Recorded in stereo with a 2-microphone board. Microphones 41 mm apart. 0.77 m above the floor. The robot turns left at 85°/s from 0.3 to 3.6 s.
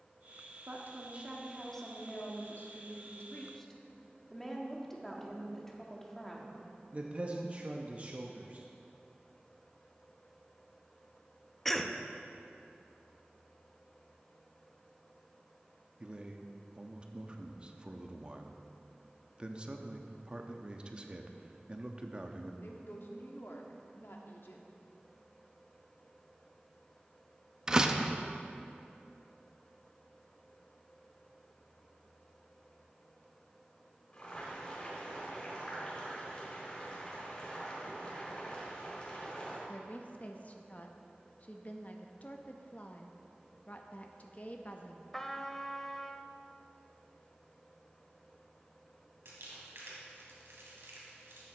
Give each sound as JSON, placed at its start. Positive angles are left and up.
{"t": 0.7, "sound": "a woman speaking", "azimuth_deg": -100, "distance_m": 1.7}
{"t": 6.9, "sound": "a man speaking", "side_deg": -35, "distance_m": 0.7}
{"t": 11.7, "sound": "a cough", "side_deg": 10, "distance_m": 0.6}
{"t": 16.0, "sound": "a man speaking", "side_deg": -25, "distance_m": 0.9}
{"t": 22.6, "sound": "a woman speaking", "side_deg": 70, "distance_m": 1.4}
{"t": 27.7, "sound": "a door slam", "side_deg": -20, "distance_m": 0.6}
{"t": 34.1, "sound": "boiling", "side_deg": 25, "distance_m": 4.5}
{"t": 39.7, "sound": "a woman speaking", "side_deg": 40, "distance_m": 0.7}
{"t": 45.1, "sound": "a trumpet", "side_deg": 10, "distance_m": 0.6}
{"t": 49.2, "sound": "crumpling", "side_deg": -75, "distance_m": 3.0}